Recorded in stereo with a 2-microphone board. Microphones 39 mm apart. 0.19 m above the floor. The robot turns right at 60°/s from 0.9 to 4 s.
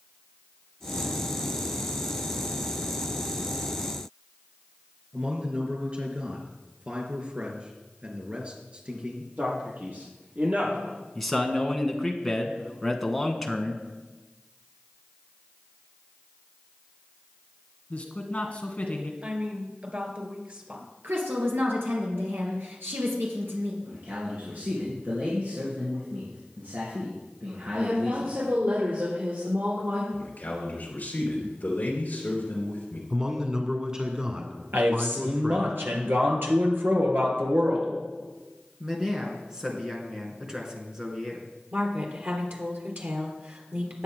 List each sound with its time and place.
5.1 s a man speaking: 35° right (ahead or behind), 3.5 m
9.4 s a man speaking: 45° right (ahead or behind), 5.5 m
11.2 s a man speaking: 5° left (ahead or behind), 1.4 m
17.9 s a man speaking: 35° left (ahead or behind), 1.9 m
19.2 s a woman speaking: 45° right (ahead or behind), 3 m
21.0 s a woman speaking: 70° right (ahead or behind), 3 m
23.8 s a man speaking: 50° right (ahead or behind), 3 m
27.8 s a woman speaking: 55° right (ahead or behind), 4 m
30.1 s a man speaking: 50° left (ahead or behind), 3.5 m
33.1 s a man speaking: 20° right (ahead or behind), 1.5 m
34.7 s a man speaking: 65° right (ahead or behind), 3 m
38.8 s a man speaking: 15° right (ahead or behind), 2.5 m
41.7 s a woman speaking: 50° right (ahead or behind), 3.5 m